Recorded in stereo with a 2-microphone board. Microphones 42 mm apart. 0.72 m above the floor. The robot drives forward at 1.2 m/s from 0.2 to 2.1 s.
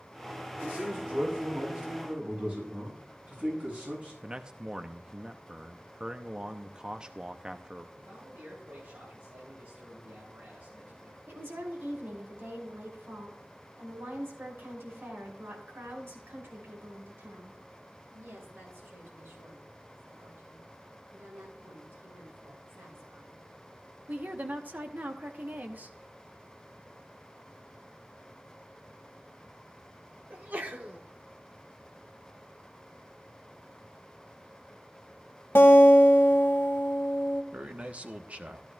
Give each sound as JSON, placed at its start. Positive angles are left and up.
{"t": 0.6, "sound": "a man speaking", "side_deg": -45, "distance_m": 7.5}
{"t": 4.2, "sound": "a man speaking", "side_deg": -20, "distance_m": 0.6}
{"t": 8.0, "sound": "a man speaking", "side_deg": -70, "distance_m": 7.5}
{"t": 11.3, "sound": "a woman speaking", "side_deg": -65, "distance_m": 5.5}
{"t": 18.1, "sound": "a woman speaking", "side_deg": -80, "distance_m": 7.5}
{"t": 24.1, "sound": "a woman speaking", "side_deg": -45, "distance_m": 1.1}
{"t": 30.3, "sound": "a sneeze", "side_deg": -45, "distance_m": 1.6}
{"t": 35.5, "sound": "a guitar", "side_deg": 75, "distance_m": 1.1}
{"t": 37.5, "sound": "a man speaking", "side_deg": -35, "distance_m": 1.1}